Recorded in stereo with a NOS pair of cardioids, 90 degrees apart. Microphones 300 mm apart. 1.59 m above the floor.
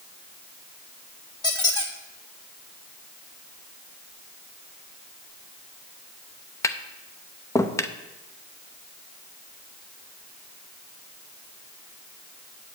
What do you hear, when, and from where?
1.4 s a squeak: 15° left, 2 m
6.6 s tapping: 10° left, 0.7 m